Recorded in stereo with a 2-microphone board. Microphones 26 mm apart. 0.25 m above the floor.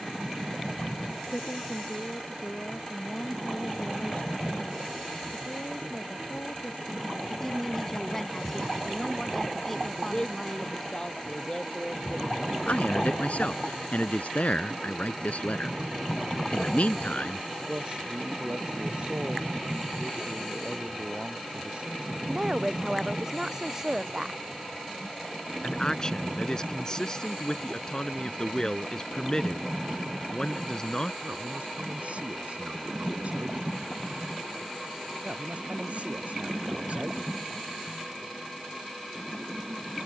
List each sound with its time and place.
1.2 s a woman speaking: 70° left (ahead or behind); by 7.2 s 80° left
7.3 s a woman speaking: 10° left (ahead or behind)
10.0 s a man speaking: 25° left (ahead or behind)
12.7 s a man speaking: 65° left (ahead or behind)
17.7 s a man speaking: 40° right (ahead or behind)
22.3 s a woman speaking: 25° right (ahead or behind)
25.6 s a man speaking: 25° left (ahead or behind)
31.2 s a man speaking: 65° right (ahead or behind)
35.2 s a man speaking: 65° right (ahead or behind)